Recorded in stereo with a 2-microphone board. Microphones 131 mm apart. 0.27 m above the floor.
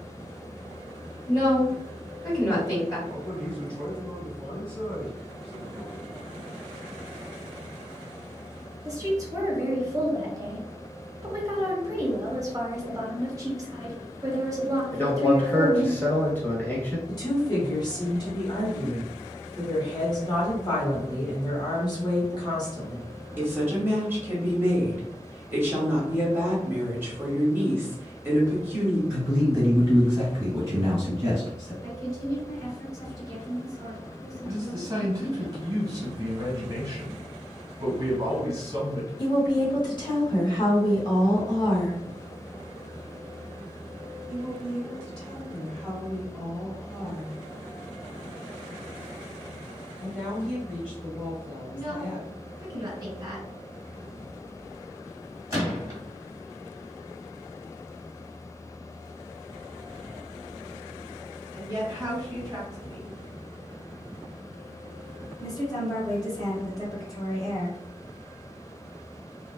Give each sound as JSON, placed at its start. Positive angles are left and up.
{"t": 1.3, "sound": "a woman speaking", "side_deg": 30, "distance_m": 1.7}
{"t": 3.1, "sound": "a man speaking", "side_deg": 10, "distance_m": 1.3}
{"t": 8.8, "sound": "a woman speaking", "side_deg": -25, "distance_m": 1.0}
{"t": 14.9, "sound": "a man speaking", "side_deg": 15, "distance_m": 0.9}
{"t": 17.1, "sound": "a woman speaking", "side_deg": 35, "distance_m": 1.3}
{"t": 23.4, "sound": "a woman speaking", "side_deg": -15, "distance_m": 0.9}
{"t": 29.1, "sound": "a man speaking", "side_deg": -25, "distance_m": 1.4}
{"t": 31.8, "sound": "a woman speaking", "side_deg": 30, "distance_m": 1.4}
{"t": 34.5, "sound": "a man speaking", "side_deg": -25, "distance_m": 1.5}
{"t": 39.2, "sound": "a woman speaking", "side_deg": 35, "distance_m": 1.6}
{"t": 44.3, "sound": "a woman speaking", "side_deg": 5, "distance_m": 1.4}
{"t": 50.0, "sound": "a woman speaking", "side_deg": 10, "distance_m": 1.4}
{"t": 51.7, "sound": "a woman speaking", "side_deg": -30, "distance_m": 1.8}
{"t": 55.5, "sound": "a gunshot", "side_deg": -25, "distance_m": 1.3}
{"t": 61.5, "sound": "a woman speaking", "side_deg": -25, "distance_m": 1.5}
{"t": 65.4, "sound": "a woman speaking", "side_deg": 30, "distance_m": 1.1}